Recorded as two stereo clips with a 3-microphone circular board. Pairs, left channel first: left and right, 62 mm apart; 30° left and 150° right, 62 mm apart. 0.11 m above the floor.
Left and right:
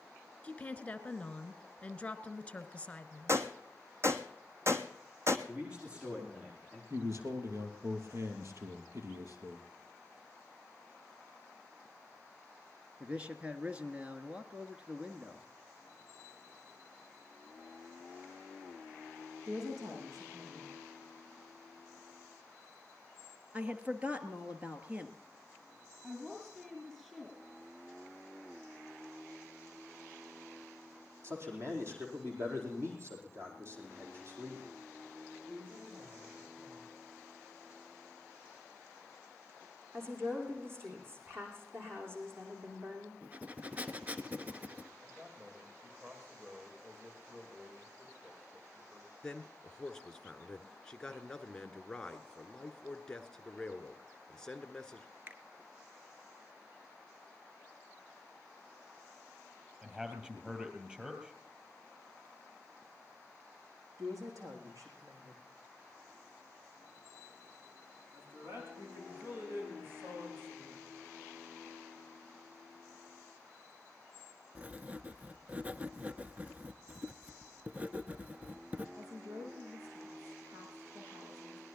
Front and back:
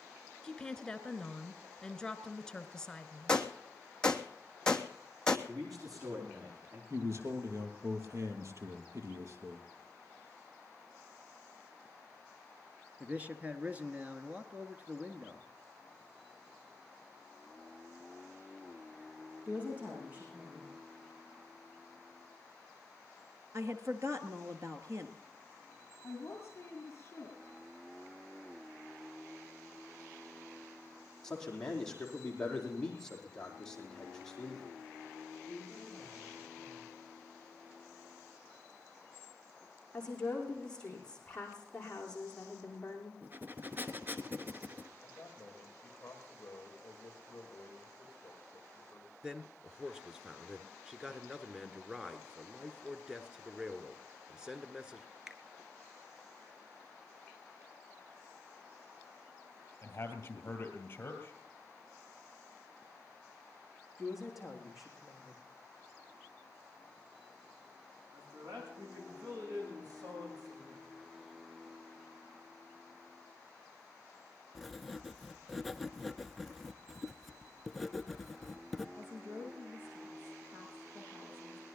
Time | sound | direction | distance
0.4 | a woman speaking | 85° left | 1.1 m
3.3 | a gunshot | 50° right | 1.2 m
5.5 | a man speaking | 160° right | 9 m
6.9 | a man speaking | 120° right | 2.5 m
13.0 | a man speaking | 125° right | 1.1 m
19.4 | a woman speaking | 85° right | 7 m
23.5 | a woman speaking | 150° right | 1.6 m
26.0 | a woman speaking | 10° right | 3 m
31.2 | a man speaking | 50° right | 4.5 m
35.5 | a woman speaking | 45° right | 8 m
39.9 | a woman speaking | 45° right | 6.5 m
43.2 | breathing | 130° right | 1.1 m
45.0 | a man speaking | 35° right | 8.5 m
49.2 | a man speaking | 150° left | 1.1 m
55.3 | a finger snap | 75° right | 1.6 m
59.8 | a man speaking | 15° right | 3 m
64.0 | a woman speaking | 65° right | 5.5 m
68.1 | a man speaking | 140° right | 9 m
74.5 | writing | 55° right | 0.6 m
79.0 | a woman speaking | 95° right | 8.5 m